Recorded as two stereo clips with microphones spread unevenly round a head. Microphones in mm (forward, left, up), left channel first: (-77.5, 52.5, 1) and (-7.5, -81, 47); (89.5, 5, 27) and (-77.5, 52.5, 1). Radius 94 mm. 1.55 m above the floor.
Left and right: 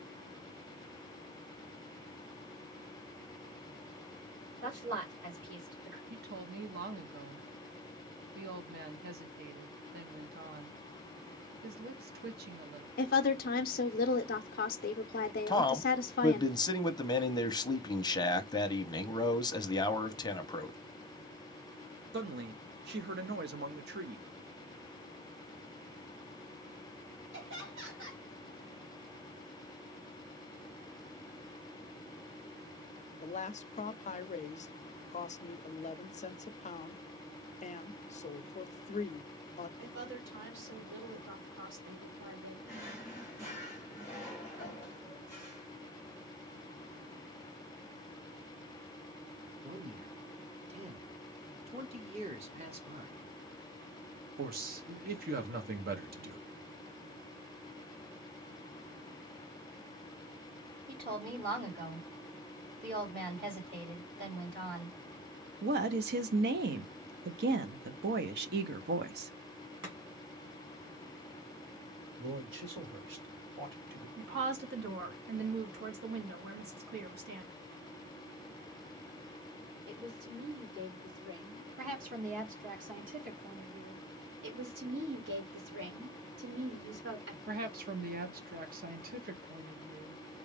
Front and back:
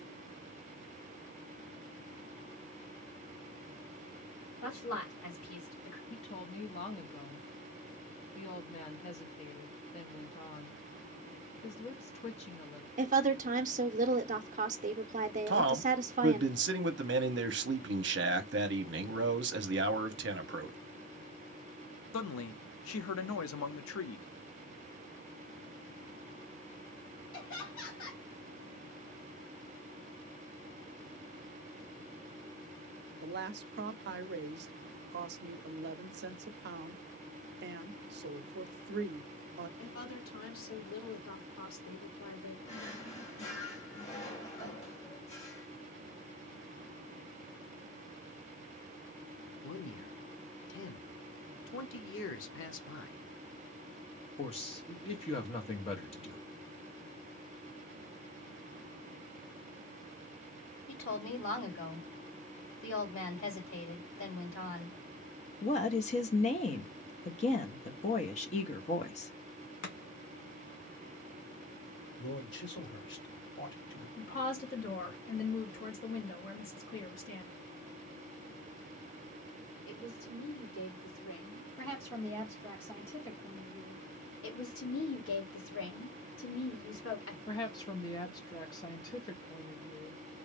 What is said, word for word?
Such light as pierced the... He told me long ago. The old man hesitated, then went on, his lips twitching a little. If other times so little it doth cost thee, replied they, Tom, to satisfy who had been sitting with the men in their sleeping shack that evening, rose as the hour of ten approached. Suddenly, she heard a noise among the trees. The last crop I raised cost me eleven cents a pound and sold for three. On if other times so little it doth cost thee, replied they. Oh dear, ten, twenty years pass by. Of course, if you have nothing better to do. You told me long ago. The old man hesitated, then went on. What is his name? Again, the boyish, eager voice. Lord Chislehurst wanted to. He paused at the door, and then moved towards the window where Missus Clear was standing. It was to me you gave this ring. Perhaps from the abstract scientific point of view. It was to me you gave this ring. To me you spoke. Perhaps from the abstract scientific point of view.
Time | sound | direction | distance
4.6 | a woman speaking | 30° right | 2.5 m
6.1 | a woman speaking | 75° right | 0.9 m
13.0 | a woman speaking | 130° left | 0.6 m
15.5 | a man speaking | 170° right | 0.7 m
22.1 | a man speaking | 25° right | 0.6 m
27.3 | laughter | 40° right | 1.5 m
33.2 | a woman speaking | 150° left | 0.5 m
39.8 | a woman speaking | 40° right | 2 m
42.6 | a drawer | 15° right | 1.5 m
49.6 | a man speaking | straight ahead | 0.8 m
54.4 | a man speaking | 75° right | 0.8 m
60.9 | a woman speaking | 20° right | 2.5 m
65.6 | a woman speaking | 75° right | 0.7 m
69.8 | chopping | 5° left | 1.6 m
72.2 | a man speaking | 50° right | 1.8 m
74.2 | a woman speaking | 65° right | 1.7 m
79.9 | a woman speaking | 35° right | 2.5 m
81.8 | a woman speaking | 95° right | 1.2 m
84.4 | a woman speaking | 45° right | 1.9 m
87.5 | a woman speaking | 85° right | 0.8 m